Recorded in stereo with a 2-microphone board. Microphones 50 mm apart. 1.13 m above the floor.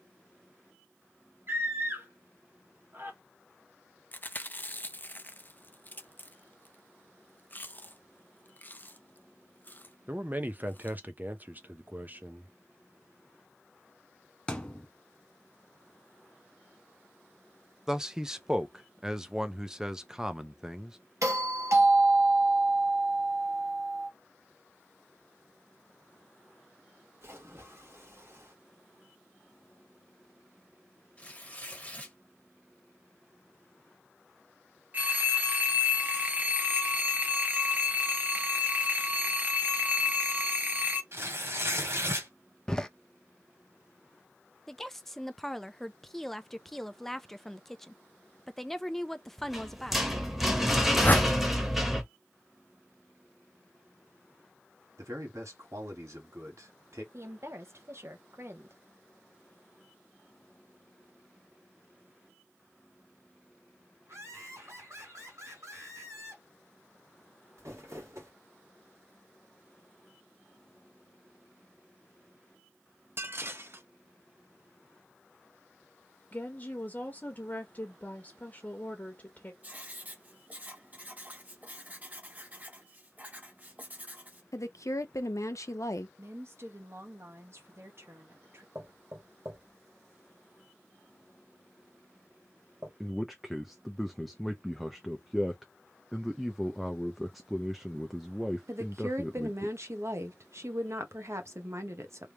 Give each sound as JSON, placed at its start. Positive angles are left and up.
{"t": 1.5, "sound": "a scream", "side_deg": -50, "distance_m": 1.4}
{"t": 4.1, "sound": "chewing", "side_deg": 35, "distance_m": 0.6}
{"t": 10.1, "sound": "a man speaking", "side_deg": -35, "distance_m": 0.8}
{"t": 14.5, "sound": "a thud", "side_deg": 15, "distance_m": 1.1}
{"t": 17.9, "sound": "a man speaking", "side_deg": -15, "distance_m": 0.7}
{"t": 21.2, "sound": "a doorbell", "side_deg": -75, "distance_m": 1.7}
{"t": 27.2, "sound": "a splash", "side_deg": -55, "distance_m": 2.0}
{"t": 31.2, "sound": "tearing paper", "side_deg": 30, "distance_m": 1.4}
{"t": 34.9, "sound": "a phone ringing", "side_deg": -35, "distance_m": 1.1}
{"t": 41.1, "sound": "tearing paper", "side_deg": -55, "distance_m": 1.4}
{"t": 42.7, "sound": "a door slam", "side_deg": 15, "distance_m": 0.6}
{"t": 44.7, "sound": "a woman speaking", "side_deg": 5, "distance_m": 0.6}
{"t": 49.4, "sound": "a rattle", "side_deg": -5, "distance_m": 1.2}
{"t": 51.0, "sound": "a whoosh", "side_deg": 35, "distance_m": 0.6}
{"t": 55.0, "sound": "a man speaking", "side_deg": -80, "distance_m": 2.0}
{"t": 57.1, "sound": "a woman speaking", "side_deg": -60, "distance_m": 1.2}
{"t": 64.1, "sound": "laughter", "side_deg": -60, "distance_m": 2.5}
{"t": 67.6, "sound": "crumpling", "side_deg": -65, "distance_m": 2.0}
{"t": 73.2, "sound": "dishes clattering", "side_deg": -50, "distance_m": 0.6}
{"t": 76.3, "sound": "a woman speaking", "side_deg": 35, "distance_m": 1.1}
{"t": 79.6, "sound": "writing", "side_deg": -35, "distance_m": 1.0}
{"t": 84.5, "sound": "a woman speaking", "side_deg": 90, "distance_m": 0.8}
{"t": 86.2, "sound": "a woman speaking", "side_deg": -55, "distance_m": 1.5}
{"t": 88.8, "sound": "knocking", "side_deg": -65, "distance_m": 2.5}
{"t": 93.0, "sound": "a man speaking", "side_deg": 0, "distance_m": 0.7}
{"t": 98.7, "sound": "a woman speaking", "side_deg": -60, "distance_m": 1.1}